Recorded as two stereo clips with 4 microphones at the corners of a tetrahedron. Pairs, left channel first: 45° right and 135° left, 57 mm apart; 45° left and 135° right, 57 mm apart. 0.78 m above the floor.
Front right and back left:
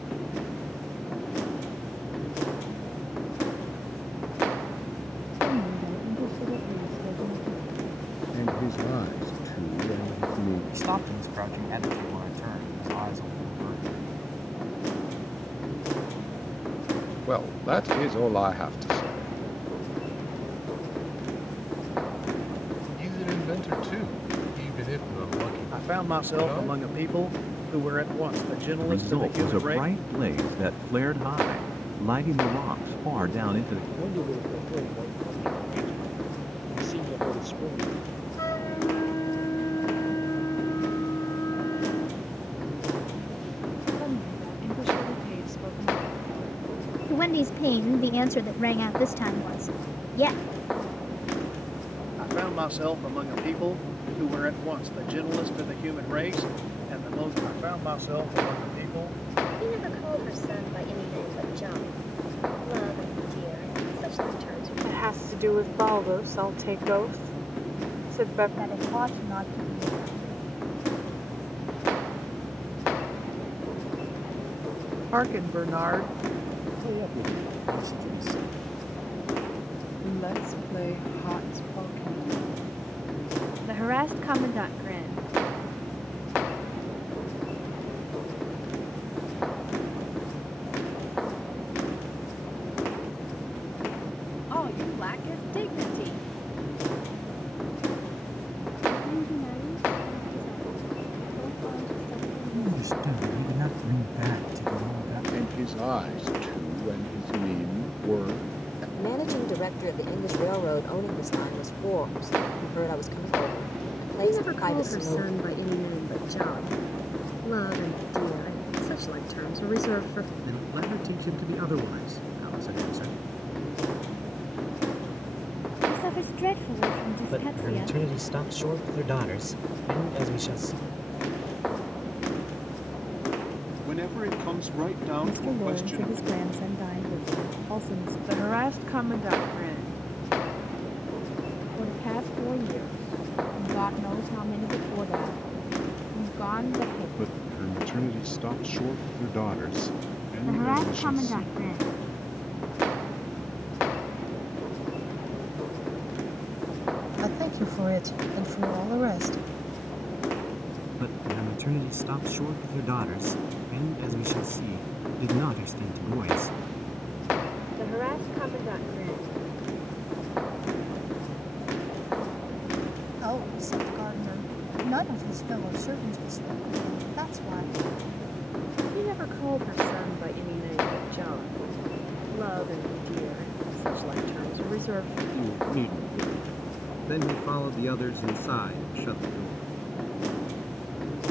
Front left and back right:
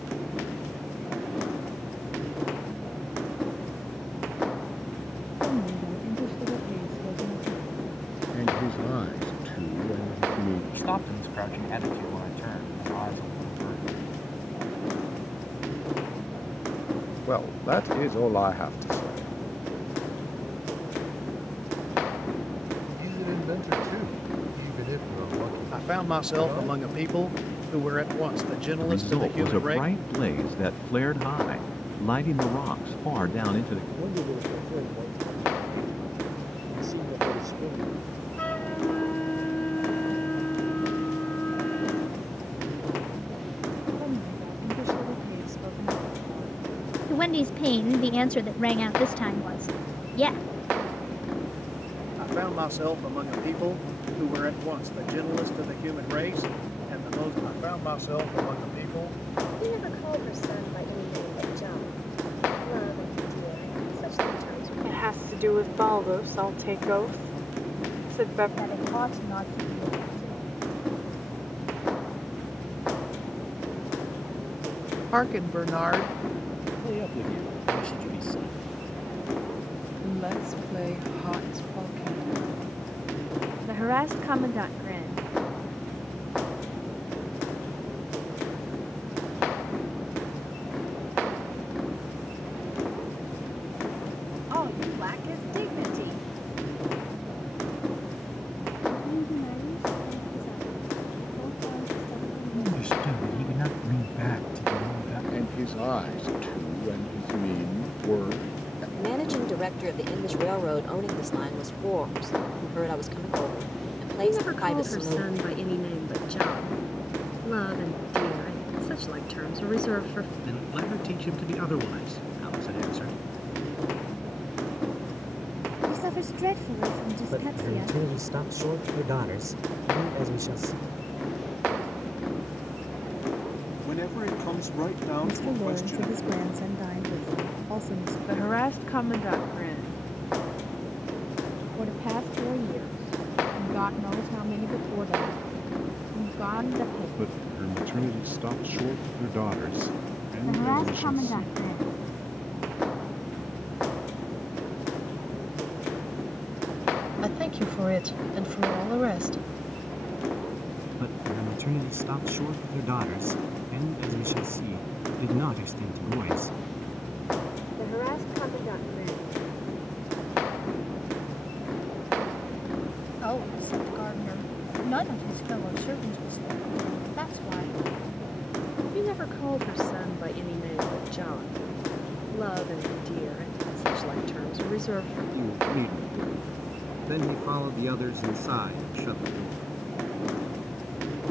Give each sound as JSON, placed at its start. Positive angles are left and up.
{"t": 5.4, "sound": "a woman speaking", "azimuth_deg": 145}
{"t": 8.3, "sound": "a man speaking", "azimuth_deg": -25}
{"t": 10.7, "sound": "a man speaking", "azimuth_deg": 105}
{"t": 17.3, "sound": "a man speaking", "azimuth_deg": 40}
{"t": 23.0, "sound": "a man speaking", "azimuth_deg": -130}
{"t": 25.7, "sound": "a man speaking", "azimuth_deg": 155}
{"t": 28.8, "sound": "a man speaking", "azimuth_deg": 105}
{"t": 34.0, "sound": "a man speaking", "azimuth_deg": -135}
{"t": 38.4, "sound": "a flute", "azimuth_deg": -20}
{"t": 44.0, "sound": "a woman speaking", "azimuth_deg": -130}
{"t": 47.1, "sound": "a woman speaking", "azimuth_deg": -20}
{"t": 52.2, "sound": "a man speaking", "azimuth_deg": -165}
{"t": 57.4, "sound": "a man speaking", "azimuth_deg": 90}
{"t": 59.6, "sound": "a woman speaking", "azimuth_deg": 55}
{"t": 64.8, "sound": "a woman speaking", "azimuth_deg": 175}
{"t": 68.6, "sound": "a woman speaking", "azimuth_deg": 75}
{"t": 75.1, "sound": "a woman speaking", "azimuth_deg": 145}
{"t": 76.8, "sound": "a man speaking", "azimuth_deg": 120}
{"t": 80.0, "sound": "a woman speaking", "azimuth_deg": -60}
{"t": 83.7, "sound": "a woman speaking", "azimuth_deg": -175}
{"t": 94.5, "sound": "a woman speaking", "azimuth_deg": -100}
{"t": 98.9, "sound": "a woman speaking", "azimuth_deg": 20}
{"t": 102.5, "sound": "a man speaking", "azimuth_deg": 120}
{"t": 105.3, "sound": "a man speaking", "azimuth_deg": 85}
{"t": 109.0, "sound": "a woman speaking", "azimuth_deg": -40}
{"t": 114.2, "sound": "a woman speaking", "azimuth_deg": -30}
{"t": 120.5, "sound": "a man speaking", "azimuth_deg": 125}
{"t": 125.9, "sound": "a woman speaking", "azimuth_deg": -100}
{"t": 127.3, "sound": "a man speaking", "azimuth_deg": -130}
{"t": 133.8, "sound": "a man speaking", "azimuth_deg": 75}
{"t": 135.2, "sound": "a woman speaking", "azimuth_deg": -175}
{"t": 138.3, "sound": "a woman speaking", "azimuth_deg": 95}
{"t": 141.8, "sound": "a woman speaking", "azimuth_deg": -90}
{"t": 147.2, "sound": "a man speaking", "azimuth_deg": -105}
{"t": 150.5, "sound": "a woman speaking", "azimuth_deg": 60}
{"t": 157.2, "sound": "a woman speaking", "azimuth_deg": 155}
{"t": 161.0, "sound": "a man speaking", "azimuth_deg": 180}
{"t": 167.8, "sound": "a woman speaking", "azimuth_deg": 70}
{"t": 173.2, "sound": "a woman speaking", "azimuth_deg": 110}
{"t": 178.9, "sound": "a woman speaking", "azimuth_deg": 115}
{"t": 185.3, "sound": "a man speaking", "azimuth_deg": -95}